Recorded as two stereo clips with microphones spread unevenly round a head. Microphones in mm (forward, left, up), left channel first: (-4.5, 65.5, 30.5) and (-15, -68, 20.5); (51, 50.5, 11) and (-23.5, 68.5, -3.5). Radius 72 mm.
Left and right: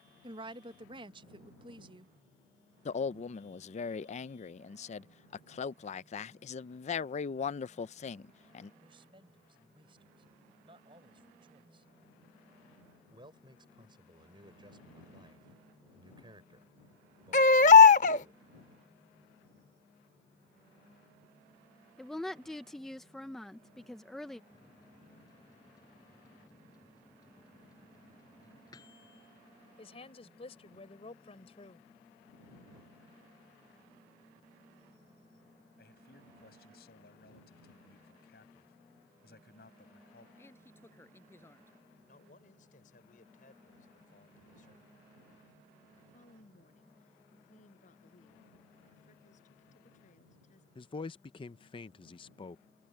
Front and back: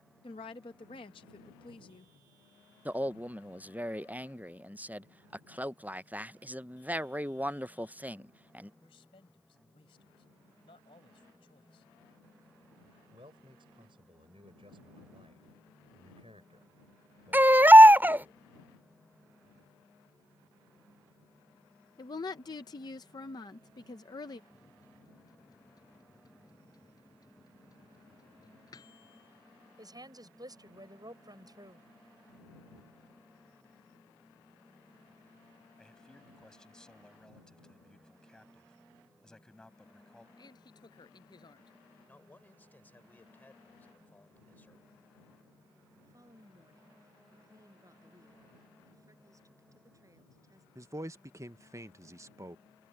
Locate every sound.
0.2 s a woman speaking: 45° right
2.9 s a man speaking: 110° left
8.8 s a man speaking: 35° right
13.1 s a man speaking: 150° right
17.3 s a baby crying: 100° left
22.0 s a woman speaking: 5° right
24.5 s a microwave: 20° left
29.8 s a woman speaking: 135° left
35.8 s a man speaking: 65° left
40.4 s a man speaking: 10° left
42.1 s a man speaking: 50° left
46.0 s a woman speaking: 120° left
50.8 s a man speaking: 135° left